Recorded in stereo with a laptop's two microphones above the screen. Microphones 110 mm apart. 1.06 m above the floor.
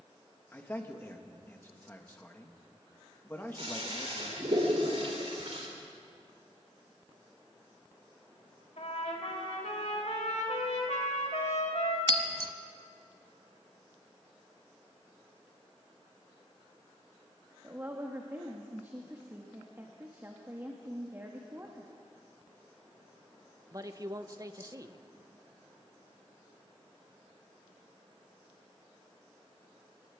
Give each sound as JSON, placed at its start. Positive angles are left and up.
{"t": 0.5, "sound": "a man speaking", "side_deg": 20, "distance_m": 1.7}
{"t": 3.6, "sound": "a toilet flushing", "side_deg": -60, "distance_m": 3.5}
{"t": 8.8, "sound": "a trumpet", "side_deg": 80, "distance_m": 5.0}
{"t": 12.1, "sound": "breaking glass", "side_deg": -40, "distance_m": 1.2}
{"t": 17.6, "sound": "a woman speaking", "side_deg": -20, "distance_m": 1.5}
{"t": 23.7, "sound": "a man speaking", "side_deg": -35, "distance_m": 0.9}